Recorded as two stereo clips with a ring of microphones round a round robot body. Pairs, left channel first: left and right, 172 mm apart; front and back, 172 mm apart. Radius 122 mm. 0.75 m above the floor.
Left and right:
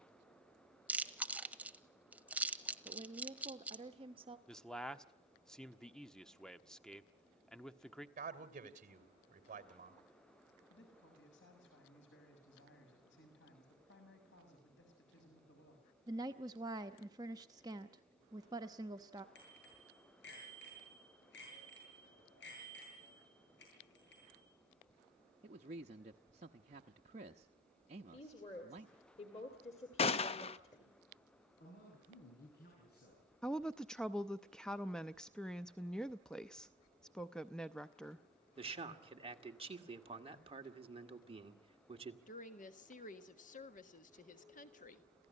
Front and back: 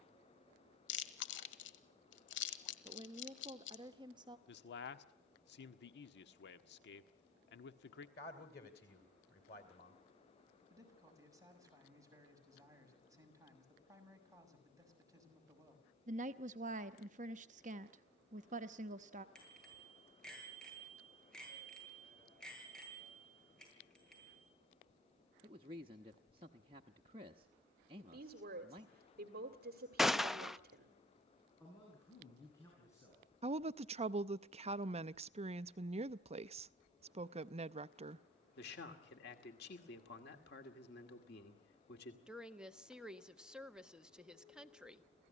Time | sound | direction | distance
0.9 | chewing | 10° right | 1.3 m
2.9 | a woman speaking | 130° right | 0.9 m
4.5 | a man speaking | 5° left | 1.3 m
8.2 | a man speaking | 50° right | 2.5 m
10.7 | a man speaking | 110° left | 6.5 m
16.1 | a woman speaking | 155° right | 0.7 m
19.4 | a bicycle bell | 85° left | 9 m
25.4 | a man speaking | 125° right | 0.7 m
27.9 | a woman speaking | 155° left | 1.8 m
30.0 | a gunshot | 95° left | 0.7 m
31.6 | a man speaking | 70° left | 8.5 m
33.4 | a woman speaking | 175° left | 0.5 m
38.6 | a man speaking | 35° right | 2 m
42.3 | a woman speaking | 95° left | 1.4 m